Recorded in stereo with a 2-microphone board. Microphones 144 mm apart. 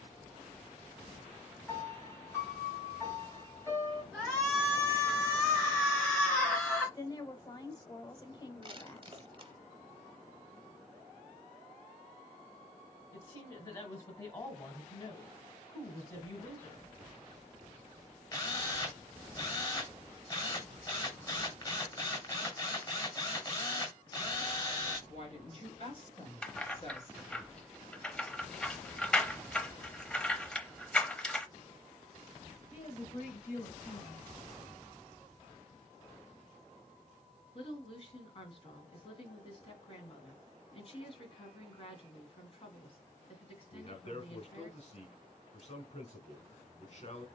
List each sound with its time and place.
1.7 s a piano: 15° left (ahead or behind), 1.6 m
4.1 s a shout: centre (ahead or behind), 2.5 m
7.0 s a woman speaking: 30° left (ahead or behind), 1.1 m
8.6 s crushing: 35° right (ahead or behind), 0.7 m
13.1 s a woman speaking: 35° left (ahead or behind), 1.7 m
18.3 s a drill: 25° left (ahead or behind), 1.6 m
25.1 s a woman speaking: 45° left (ahead or behind), 3.5 m
26.4 s keys jangling: 5° left (ahead or behind), 0.8 m
32.7 s a woman speaking: 55° left (ahead or behind), 2.5 m
37.5 s a woman speaking: 40° left (ahead or behind), 2.5 m
43.7 s a man speaking: 50° left (ahead or behind), 2 m